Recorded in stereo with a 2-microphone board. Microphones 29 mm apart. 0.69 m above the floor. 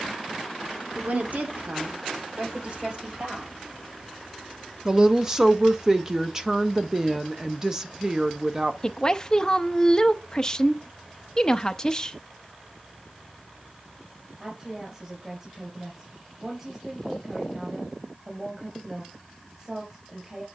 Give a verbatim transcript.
But when it did come, where could distress be found? The little sober figure turned the bin and disappeared without... Take wifely home, little Christian. You know how tish. Add three ounces of grated coconut, one teaspoonful of curry powder, and one cup of milk, salt and cayenne.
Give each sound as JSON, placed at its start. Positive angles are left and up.
{"t": 0.9, "sound": "a woman speaking", "side_deg": -60, "distance_m": 1.8}
{"t": 4.8, "sound": "a woman speaking", "side_deg": -20, "distance_m": 0.8}
{"t": 8.8, "sound": "a woman speaking", "side_deg": 20, "distance_m": 0.7}
{"t": 14.4, "sound": "a woman speaking", "side_deg": -15, "distance_m": 3.5}